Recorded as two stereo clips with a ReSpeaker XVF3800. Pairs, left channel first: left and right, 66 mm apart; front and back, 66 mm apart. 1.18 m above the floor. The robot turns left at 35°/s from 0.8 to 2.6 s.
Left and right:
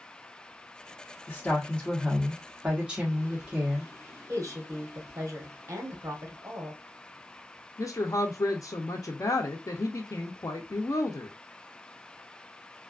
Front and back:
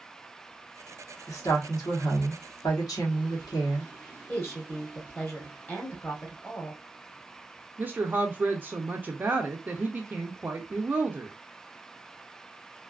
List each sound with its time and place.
1.3 s a woman speaking: 30° left, 1.2 m; by 3.9 s 15° right, 1.2 m
4.3 s a woman speaking: 55° right, 1.2 m
7.8 s a woman speaking: 120° left, 0.6 m